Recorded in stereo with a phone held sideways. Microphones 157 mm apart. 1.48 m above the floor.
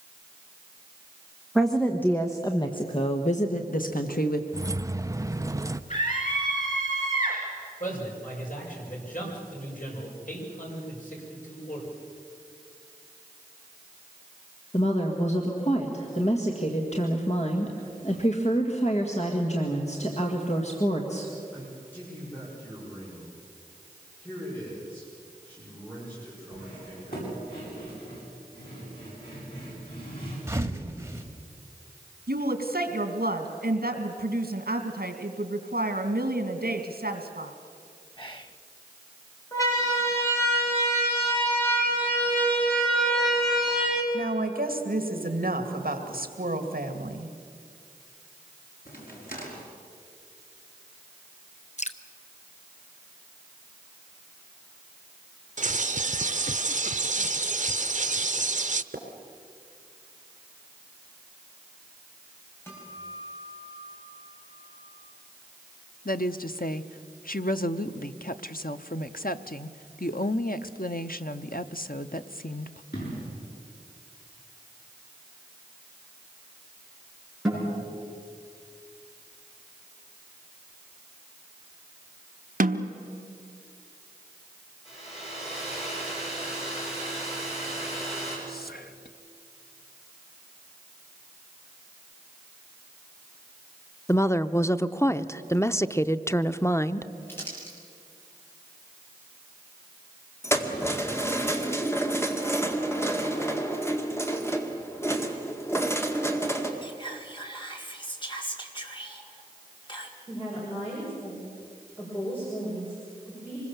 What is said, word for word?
President Diaz of Mexico visited this country with... President, by his actions, had jumped the new general eight hundred sixty-two orders. The mother was of a quiet, domesticated turn of mind and preferred fireside enjoyments to out-of-door sports. I'm giving you back your ring. Here it is. She wrenched it from my finger. You will excite your blood, and that would produce an appetite it would require a million a day to satisfy. Now, I guess this is enough about the squirrel family. That is to say, she resolutely kept herself from accepting the only explanation of the episode that seemed possible. The mother was of a quiet, domesticated turn of mind.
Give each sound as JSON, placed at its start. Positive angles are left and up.
{"t": 1.6, "sound": "a woman speaking", "side_deg": 0, "distance_m": 1.3}
{"t": 4.5, "sound": "keys jangling", "side_deg": -20, "distance_m": 0.6}
{"t": 5.9, "sound": "a scream", "side_deg": 55, "distance_m": 2.5}
{"t": 7.8, "sound": "a man speaking", "side_deg": 60, "distance_m": 6.5}
{"t": 14.7, "sound": "a woman speaking", "side_deg": 45, "distance_m": 1.8}
{"t": 21.5, "sound": "a man speaking", "side_deg": 10, "distance_m": 6.5}
{"t": 26.5, "sound": "cutlery clinking", "side_deg": 80, "distance_m": 9.5}
{"t": 30.5, "sound": "a thud", "side_deg": -15, "distance_m": 1.5}
{"t": 32.3, "sound": "a woman speaking", "side_deg": -75, "distance_m": 2.5}
{"t": 38.1, "sound": "whispering", "side_deg": 30, "distance_m": 1.0}
{"t": 39.5, "sound": "a siren", "side_deg": 20, "distance_m": 7.0}
{"t": 44.1, "sound": "a woman speaking", "side_deg": -70, "distance_m": 2.0}
{"t": 48.9, "sound": "a crack", "side_deg": 65, "distance_m": 4.5}
{"t": 51.8, "sound": "dripping", "side_deg": 50, "distance_m": 0.9}
{"t": 55.6, "sound": "a bird", "side_deg": -55, "distance_m": 0.5}
{"t": 58.9, "sound": "a splash", "side_deg": -70, "distance_m": 3.0}
{"t": 62.7, "sound": "a guitar", "side_deg": 15, "distance_m": 6.0}
{"t": 66.0, "sound": "a woman speaking", "side_deg": 70, "distance_m": 0.8}
{"t": 72.9, "sound": "an explosion", "side_deg": 75, "distance_m": 8.0}
{"t": 77.5, "sound": "a guitar", "side_deg": 0, "distance_m": 9.5}
{"t": 82.6, "sound": "a snare drum", "side_deg": -65, "distance_m": 1.0}
{"t": 84.8, "sound": "a hair dryer", "side_deg": 45, "distance_m": 8.5}
{"t": 88.5, "sound": "whispering", "side_deg": 85, "distance_m": 0.9}
{"t": 94.1, "sound": "a woman speaking", "side_deg": 15, "distance_m": 0.6}
{"t": 97.3, "sound": "crumpling", "side_deg": 15, "distance_m": 6.5}
{"t": 100.4, "sound": "keys jangling", "side_deg": 15, "distance_m": 2.0}
{"t": 106.8, "sound": "whispering", "side_deg": 30, "distance_m": 3.0}
{"t": 110.3, "sound": "a woman speaking", "side_deg": 35, "distance_m": 6.0}